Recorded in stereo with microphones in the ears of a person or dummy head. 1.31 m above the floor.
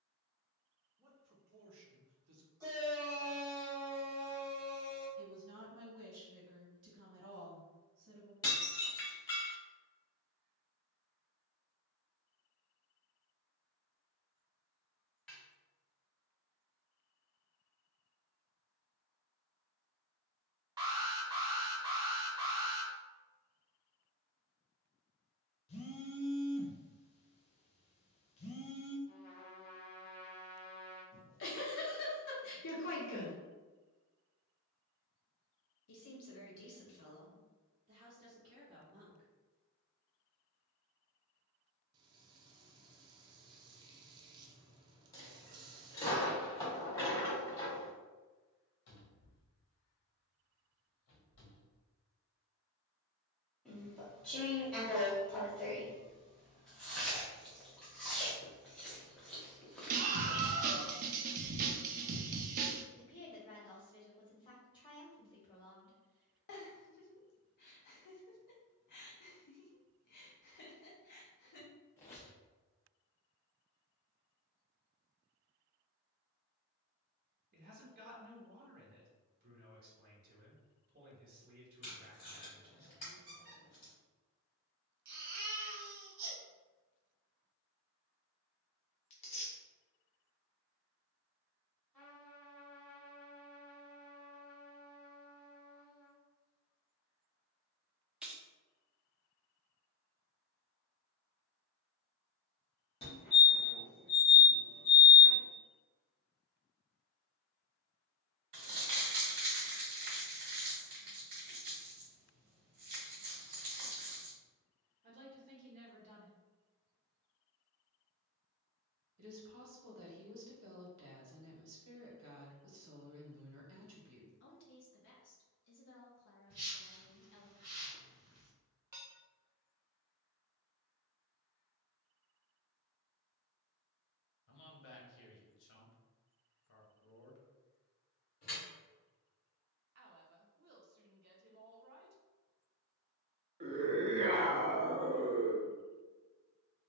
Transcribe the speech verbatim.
What proportion does "It was not my wish, vicar, to come at all," said a voice. You're quite good. He seems a very decent fellow. The house doesn't care about Monk. Chewing Apple Part three. It appeared that Randolph's vigil was in fact triumphantly prolonged. It hasn't got no water in it, Bruno explained to him, pulling his sleeve to exact dimensions. I'd like to think he never done it. It is possible that he was developed as an atmospheric god with solar and lunar attributes. Oh, taste the best. Isabel, Clara, Sally, Ella. "Come on back here, you chump," Garp roared. However, we'll soon get him all right.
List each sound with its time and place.
1.0 s a man speaking: 15° right (ahead or behind), 0.6 m; by 2.5 s 80° right, 1.0 m
2.6 s a shout: 15° right (ahead or behind), 1.1 m
5.2 s a woman speaking: 90° right, 1.3 m
8.4 s dishes clattering: 25° left (ahead or behind), 0.6 m
15.3 s a snare drum: 5° left (ahead or behind), 0.8 m
20.8 s an alarm: 20° right (ahead or behind), 0.6 m
25.7 s a phone buzzing: 30° left (ahead or behind), 0.7 m
29.1 s a trumpet: 45° left (ahead or behind), 0.8 m
31.1 s a giggle: 60° left (ahead or behind), 0.9 m
35.9 s a woman speaking: 75° left (ahead or behind), 0.9 m
37.9 s a woman speaking: 30° right (ahead or behind), 0.8 m
41.9 s frying: 30° right (ahead or behind), 0.5 m
45.1 s a dropped coin: 15° left (ahead or behind), 1.1 m
48.9 s a cupboard door: 70° left (ahead or behind), 1.2 m
53.6 s chewing: 5° left (ahead or behind), 0.7 m
59.9 s a scream: 50° right (ahead or behind), 0.5 m
62.9 s a woman speaking: 20° left (ahead or behind), 1.1 m
66.5 s a giggle: 50° left (ahead or behind), 0.6 m
72.0 s a squeak: 15° left (ahead or behind), 0.5 m
77.5 s a man speaking: 55° right (ahead or behind), 0.9 m
81.8 s tape being pulled: 35° left (ahead or behind), 1.5 m
83.3 s a squeak: 45° right (ahead or behind), 1.6 m
85.0 s a baby crying: 80° right, 1.1 m
89.1 s tearing paper: 35° left (ahead or behind), 0.7 m
91.9 s a trumpet: 5° left (ahead or behind), 1.4 m
98.2 s keys jangling: 10° right (ahead or behind), 0.5 m
103.0 s a fire alarm: 25° left (ahead or behind), 1.3 m
108.5 s crumpling: 45° right (ahead or behind), 1.5 m
115.0 s a woman speaking: 40° right (ahead or behind), 0.7 m
119.2 s a woman speaking: 85° right, 1.1 m
124.4 s a woman speaking: 55° left (ahead or behind), 0.5 m
126.5 s a whoosh: 30° right (ahead or behind), 1.2 m
128.9 s dishes clattering: 15° right (ahead or behind), 0.5 m
134.5 s a man speaking: 60° left (ahead or behind), 0.9 m
138.4 s dripping: 35° left (ahead or behind), 1.2 m
139.9 s a woman speaking: 50° right (ahead or behind), 0.6 m
143.6 s a scream: 35° right (ahead or behind), 0.7 m